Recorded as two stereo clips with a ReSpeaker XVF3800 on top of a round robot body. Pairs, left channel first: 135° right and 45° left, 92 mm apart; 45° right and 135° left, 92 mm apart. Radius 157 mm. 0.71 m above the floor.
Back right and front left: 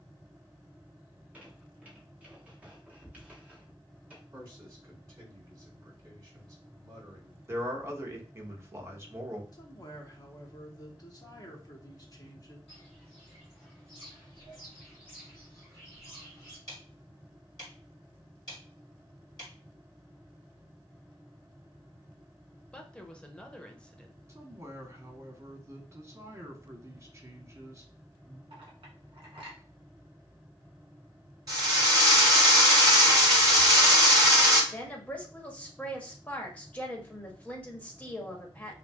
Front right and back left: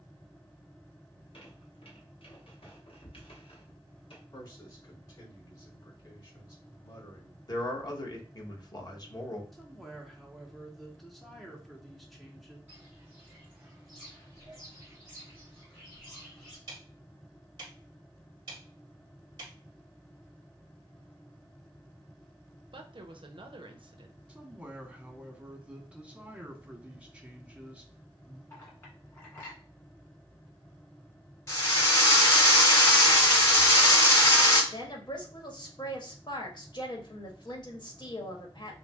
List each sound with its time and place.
1.1 s a squeak: 30° right, 1.2 m
4.3 s a man speaking: straight ahead, 2.5 m
7.5 s a man speaking: 10° right, 1.1 m
9.5 s a man speaking: 135° right, 1.3 m
12.7 s footsteps: 155° right, 1.4 m; by 16.6 s straight ahead, 1.5 m
16.7 s ticking: 175° left, 2 m
22.7 s a woman speaking: 145° left, 0.8 m
24.3 s a man speaking: 70° left, 1.2 m
28.5 s a clink: 15° left, 1.5 m
31.5 s a drill: 5° left, 2.5 m
34.7 s a woman speaking: 65° right, 1.3 m